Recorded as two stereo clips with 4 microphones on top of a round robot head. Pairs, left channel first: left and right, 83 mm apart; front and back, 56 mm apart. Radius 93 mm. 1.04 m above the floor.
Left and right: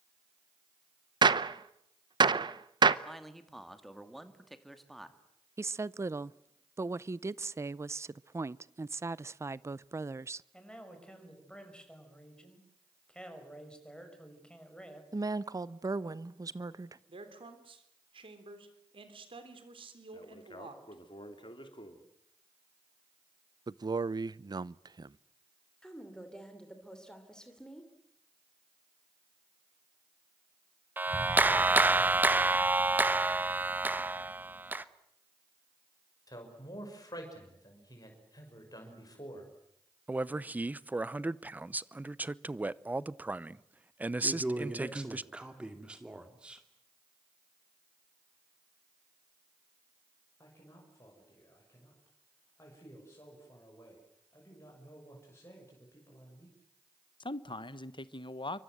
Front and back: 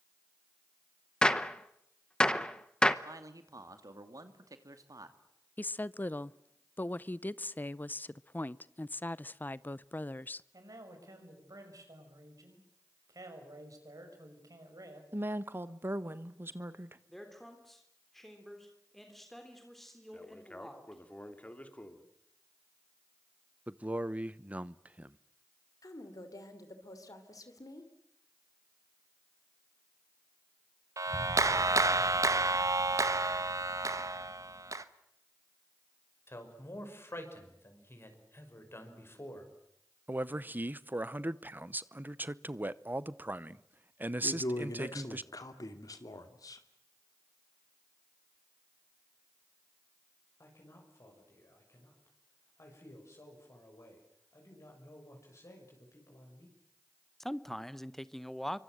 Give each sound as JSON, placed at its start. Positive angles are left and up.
{"t": 1.2, "sound": "a gunshot", "azimuth_deg": -75, "distance_m": 1.0}
{"t": 3.0, "sound": "a man speaking", "azimuth_deg": 180, "distance_m": 2.5}
{"t": 5.6, "sound": "a woman speaking", "azimuth_deg": -45, "distance_m": 0.6}
{"t": 10.5, "sound": "a man speaking", "azimuth_deg": 170, "distance_m": 6.0}
{"t": 15.1, "sound": "a woman speaking", "azimuth_deg": -130, "distance_m": 1.2}
{"t": 17.1, "sound": "a man speaking", "azimuth_deg": -85, "distance_m": 3.5}
{"t": 20.1, "sound": "a man speaking", "azimuth_deg": 65, "distance_m": 3.5}
{"t": 23.7, "sound": "a man speaking", "azimuth_deg": -120, "distance_m": 0.7}
{"t": 25.8, "sound": "a woman speaking", "azimuth_deg": 5, "distance_m": 3.0}
{"t": 31.0, "sound": "a clap", "azimuth_deg": -160, "distance_m": 1.2}
{"t": 36.3, "sound": "a man speaking", "azimuth_deg": 40, "distance_m": 6.0}
{"t": 40.1, "sound": "a man speaking", "azimuth_deg": -150, "distance_m": 0.9}
{"t": 44.2, "sound": "a man speaking", "azimuth_deg": -10, "distance_m": 2.5}
{"t": 50.4, "sound": "a man speaking", "azimuth_deg": 30, "distance_m": 6.5}
{"t": 57.2, "sound": "a man speaking", "azimuth_deg": 85, "distance_m": 1.0}